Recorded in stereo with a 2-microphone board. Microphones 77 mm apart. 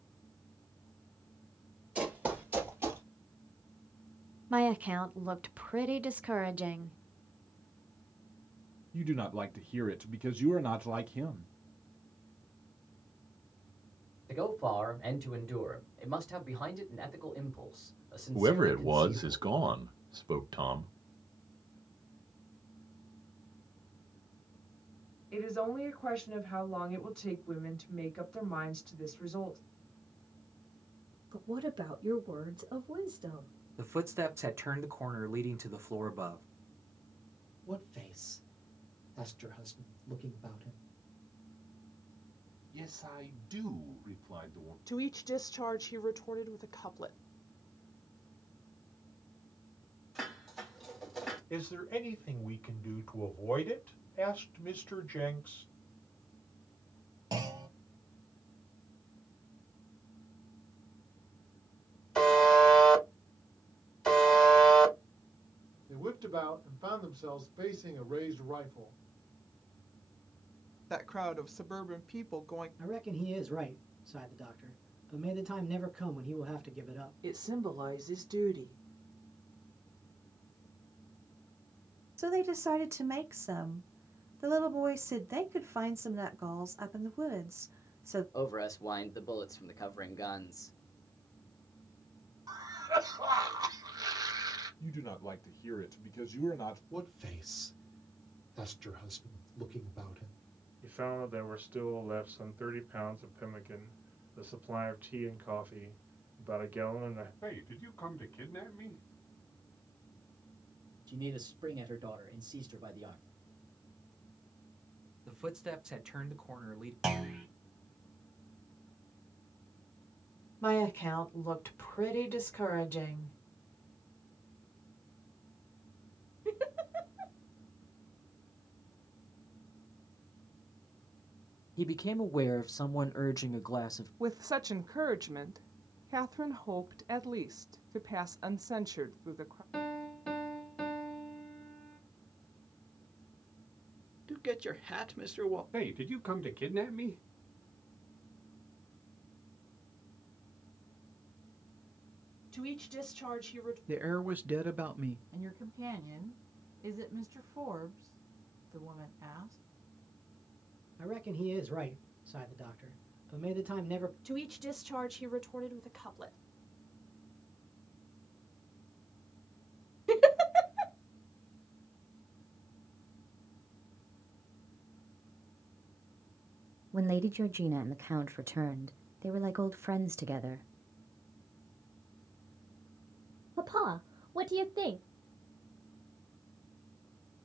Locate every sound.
1.9 s running footsteps: 15° right (ahead or behind), 1.6 m; by 3.0 s 35° right (ahead or behind), 1.8 m
4.5 s a woman speaking: 20° right (ahead or behind), 0.5 m
8.9 s a man speaking: 15° right (ahead or behind), 0.6 m
14.3 s a man speaking: centre (ahead or behind), 3 m
18.4 s a man speaking: 70° right (ahead or behind), 0.8 m
25.3 s a woman speaking: 10° left (ahead or behind), 3 m
31.3 s a woman speaking: 80° right, 1.4 m
33.8 s a man speaking: 35° right (ahead or behind), 1.1 m
37.7 s a man speaking: 5° left (ahead or behind), 2 m
42.7 s a man speaking: 65° right (ahead or behind), 1.5 m
44.9 s a woman speaking: 55° left (ahead or behind), 0.5 m
50.1 s dishes clattering: centre (ahead or behind), 2.5 m
51.5 s a man speaking: 25° left (ahead or behind), 2.5 m
57.3 s a clunk: 65° right (ahead or behind), 1.3 m
62.1 s a buzzer: 5° left (ahead or behind), 2.5 m
65.9 s a man speaking: 70° right (ahead or behind), 2 m
70.9 s a woman speaking: centre (ahead or behind), 0.7 m
72.8 s a man speaking: 5° right (ahead or behind), 1.6 m
77.2 s a woman speaking: 65° right (ahead or behind), 1.6 m
82.2 s a woman speaking: 35° right (ahead or behind), 1.2 m
88.3 s a man speaking: 45° left (ahead or behind), 0.8 m
92.5 s a cough: 55° right (ahead or behind), 1.3 m
94.8 s a man speaking: 45° left (ahead or behind), 1.5 m
96.9 s a man speaking: centre (ahead or behind), 3 m
100.8 s a man speaking: 25° right (ahead or behind), 1.3 m
107.4 s a man speaking: 30° left (ahead or behind), 2.5 m
111.1 s a man speaking: 65° right (ahead or behind), 1.8 m
115.3 s a man speaking: 10° right (ahead or behind), 1.2 m
117.0 s a clunk: 10° right (ahead or behind), 1.4 m
120.6 s a woman speaking: 30° left (ahead or behind), 2 m
126.5 s a giggle: 25° right (ahead or behind), 0.6 m
131.8 s a man speaking: 50° left (ahead or behind), 0.5 m
134.2 s a woman speaking: 55° right (ahead or behind), 0.6 m
139.7 s a piano: 10° left (ahead or behind), 0.8 m
144.3 s a man speaking: 10° right (ahead or behind), 0.8 m
145.7 s a man speaking: 20° right (ahead or behind), 1.4 m
152.5 s a woman speaking: 5° left (ahead or behind), 2.5 m
153.9 s a man speaking: 25° right (ahead or behind), 0.6 m
155.3 s a woman speaking: 45° right (ahead or behind), 1.0 m
161.0 s a man speaking: 20° right (ahead or behind), 1.2 m
164.2 s a woman speaking: 5° right (ahead or behind), 0.9 m
170.1 s a giggle: 5° right (ahead or behind), 0.7 m
176.9 s a woman speaking: 35° right (ahead or behind), 0.6 m
183.6 s a woman speaking: 60° right (ahead or behind), 0.5 m